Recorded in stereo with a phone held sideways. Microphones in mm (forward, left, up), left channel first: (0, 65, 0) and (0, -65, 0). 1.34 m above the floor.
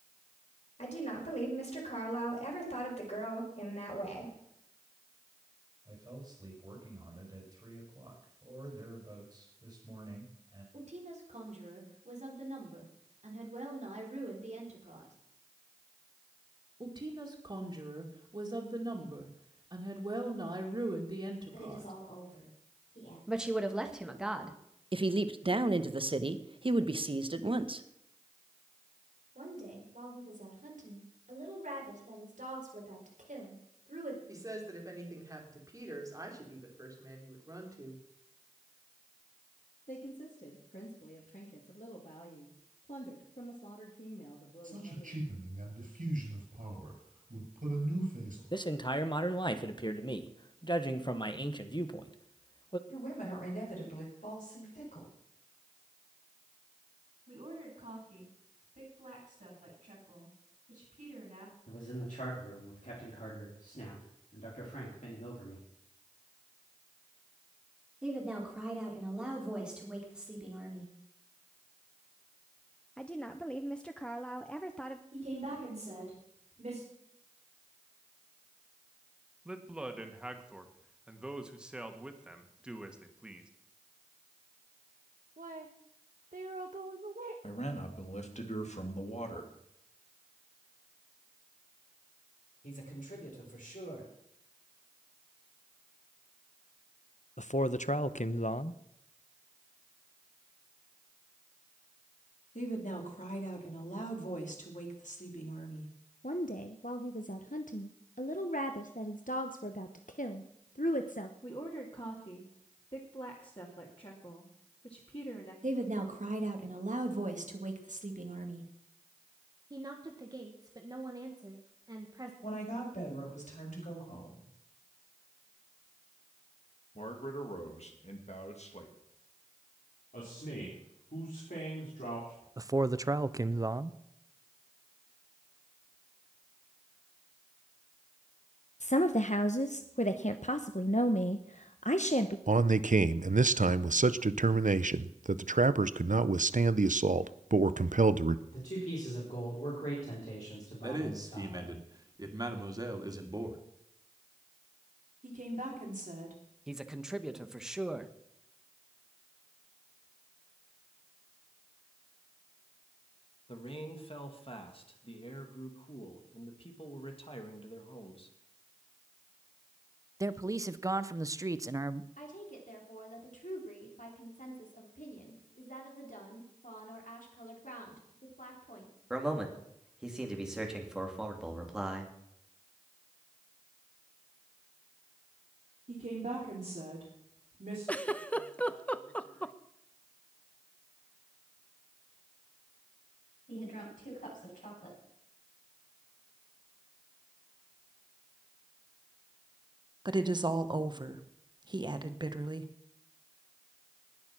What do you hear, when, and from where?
0.8 s a woman speaking: 55° left (ahead or behind), 5 m
5.8 s a man speaking: 30° right (ahead or behind), 5.5 m
10.7 s a woman speaking: 60° right (ahead or behind), 4 m
16.8 s a woman speaking: 35° right (ahead or behind), 2 m
21.5 s a woman speaking: 75° left (ahead or behind), 6 m
23.3 s a woman speaking: 5° right (ahead or behind), 1.8 m
24.9 s a woman speaking: 40° right (ahead or behind), 0.9 m
29.4 s a woman speaking: 75° right (ahead or behind), 5 m
34.3 s a woman speaking: 25° right (ahead or behind), 3.5 m
39.9 s a woman speaking: 65° left (ahead or behind), 2.5 m
44.6 s a man speaking: 85° right, 6.5 m
48.5 s a man speaking: 35° left (ahead or behind), 1.2 m
52.9 s a woman speaking: 85° left, 6 m
57.3 s a woman speaking: 75° right (ahead or behind), 10 m
61.7 s a man speaking: 70° left (ahead or behind), 3.5 m
68.0 s a woman speaking: 5° right (ahead or behind), 4 m
73.0 s a woman speaking: 10° left (ahead or behind), 0.7 m
75.1 s a woman speaking: 60° right (ahead or behind), 5 m
79.5 s a man speaking: 5° right (ahead or behind), 1.7 m
85.4 s a woman speaking: 75° right (ahead or behind), 1.1 m
87.4 s a man speaking: 60° left (ahead or behind), 2.5 m
92.6 s a man speaking: 85° left, 4.5 m
97.4 s a man speaking: 65° left (ahead or behind), 0.7 m
102.5 s a woman speaking: 75° left (ahead or behind), 3 m
106.2 s a woman speaking: 90° left, 0.8 m
111.4 s a woman speaking: 45° left (ahead or behind), 2 m
115.6 s a woman speaking: 70° right (ahead or behind), 2 m
119.7 s a woman speaking: 30° right (ahead or behind), 1.4 m
122.4 s a woman speaking: 70° left (ahead or behind), 6 m
127.0 s a man speaking: 55° left (ahead or behind), 2.5 m
130.1 s a man speaking: 85° left, 4 m
132.6 s a man speaking: 25° right (ahead or behind), 0.5 m
138.8 s a woman speaking: 65° left (ahead or behind), 0.7 m
142.5 s a man speaking: 75° right (ahead or behind), 0.6 m
148.5 s a man speaking: 65° left (ahead or behind), 4 m
150.8 s a man speaking: 30° right (ahead or behind), 1.9 m
155.2 s a woman speaking: 80° right, 4 m
156.7 s a man speaking: 5° right (ahead or behind), 1.0 m
163.5 s a man speaking: 45° left (ahead or behind), 2 m
170.2 s a man speaking: 25° right (ahead or behind), 0.6 m
172.2 s a woman speaking: 80° left, 3.5 m
179.1 s a man speaking: 5° right (ahead or behind), 2.5 m
185.9 s a woman speaking: 85° right, 3 m
187.9 s a giggle: 10° left (ahead or behind), 0.6 m
193.5 s a woman speaking: 85° left, 8.5 m
200.1 s a woman speaking: 35° right (ahead or behind), 1.0 m